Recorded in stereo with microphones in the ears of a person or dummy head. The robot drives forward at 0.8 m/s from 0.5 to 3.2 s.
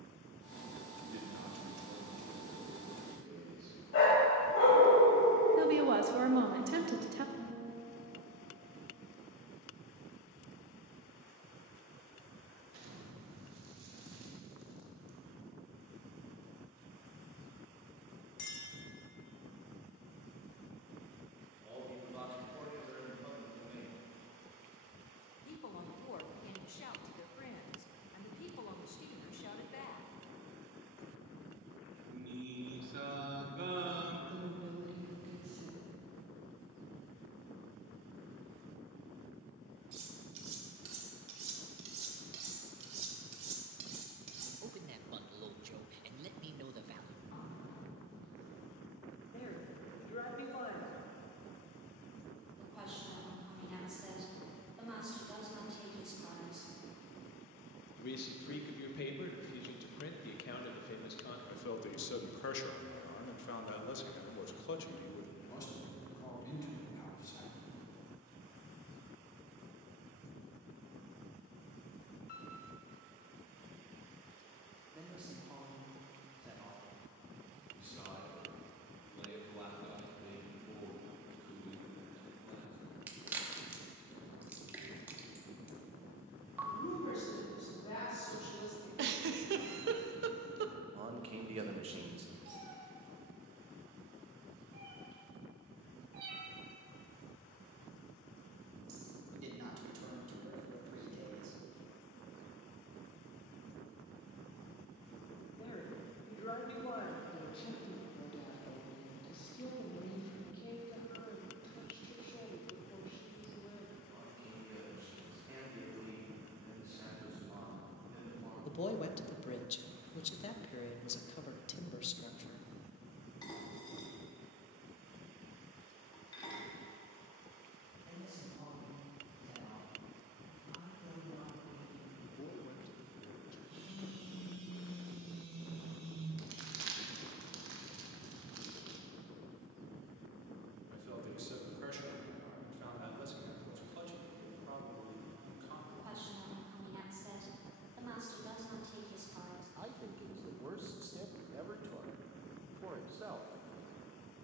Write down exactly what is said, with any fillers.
Sylvia was for a moment tempted to tell All people watching porches are in the public domain. People on the wharf began to shout to their friends, and the people on the steamer shouted back. Ni sa ga ma. Open that bundle, old Joe, and let me know the value. Mary, drive me wild. The questioner Pontiac said, the master does not take his cards. The recent freak of your paper refusing to print the account of the famous con. I felt a sudden pressure on my arm and found that Lessingham was clutching me with must carved into the outside. Then there's some calling, said Arthur. We sighed over the lay of the Laplands bathing forward, cooing and laughing. Rumors that there's a vast socialistic. On came the other machines. We did not return to her for three days. Mary, you drive me wild. They attempted, no doubt Evelina, to steal the money from came to her and touched her shoulder before she was aware. On came the other machines, and the Italy, and the Santos Dumont, and the farm. The boy went to the bridge, which at that period was a covered timber structure. Then there's some calling, said Arthur. If I go now quickly. The boy went to the bridge. I felt a sudden pressure on my arm and found that Lessingham was clutching me with probably unconquerable. The questioner Pontiac said, the master does not take his cards. I think it was the worst step he ever took. For himself, anyway.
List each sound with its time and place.
1.0 s a man speaking: 75° right (ahead or behind), 0.8 m; by 3.8 s 25° right (ahead or behind), 1.7 m
3.9 s a dog barking: 55° left (ahead or behind), 1.9 m
5.6 s a woman speaking: 50° right (ahead or behind), 0.7 m
7.3 s a guitar: 40° left (ahead or behind), 2.5 m
12.7 s an explosion: 75° right (ahead or behind), 1.1 m
18.4 s a clink: 65° left (ahead or behind), 1.4 m
21.6 s a man speaking: 10° right (ahead or behind), 3 m
25.4 s a woman speaking: 45° left (ahead or behind), 0.6 m
32.0 s singing: 60° right (ahead or behind), 1.1 m
34.3 s a woman speaking: 35° right (ahead or behind), 0.8 m
39.9 s cutlery clinking: 35° right (ahead or behind), 1.2 m
44.6 s a man speaking: 55° right (ahead or behind), 0.5 m
47.3 s a running tap: 65° left (ahead or behind), 1.1 m
49.3 s a woman speaking: 35° left (ahead or behind), 1.0 m
52.6 s a woman speaking: 5° right (ahead or behind), 3 m
58.0 s a man speaking: 60° left (ahead or behind), 0.6 m
61.5 s a man speaking: 70° left (ahead or behind), 0.8 m
65.5 s a man speaking: 25° left (ahead or behind), 2.5 m
72.3 s a piano: 55° left (ahead or behind), 0.9 m
74.9 s a man speaking: 5° right (ahead or behind), 0.9 m
77.7 s a man speaking: 10° left (ahead or behind), 3.5 m
83.1 s a crack: 10° right (ahead or behind), 1.1 m
86.6 s a woman speaking: 30° left (ahead or behind), 2.5 m
89.0 s a giggle: 65° right (ahead or behind), 0.6 m
90.9 s a man speaking: 30° right (ahead or behind), 0.7 m
92.5 s a cat meowing: 55° right (ahead or behind), 1.7 m
99.3 s a man speaking: 90° right, 1.8 m
105.6 s a woman speaking: 25° left (ahead or behind), 1.1 m
107.3 s a woman speaking: 30° left (ahead or behind), 1.0 m
110.4 s a woman speaking: 20° left (ahead or behind), 1.1 m
114.1 s a man speaking: 15° right (ahead or behind), 1.6 m
118.7 s a man speaking: 40° left (ahead or behind), 0.6 m
123.4 s dishes clattering: 25° left (ahead or behind), 1.7 m
128.0 s a man speaking: 35° right (ahead or behind), 3.5 m
132.2 s a man speaking: 40° left (ahead or behind), 0.6 m
133.7 s a phone buzzing: 45° right (ahead or behind), 3.5 m
136.4 s crumpling: 75° right (ahead or behind), 1.0 m
140.9 s a man speaking: 75° right (ahead or behind), 1.6 m
145.9 s a woman speaking: 20° right (ahead or behind), 1.2 m
149.8 s a man speaking: 15° right (ahead or behind), 0.5 m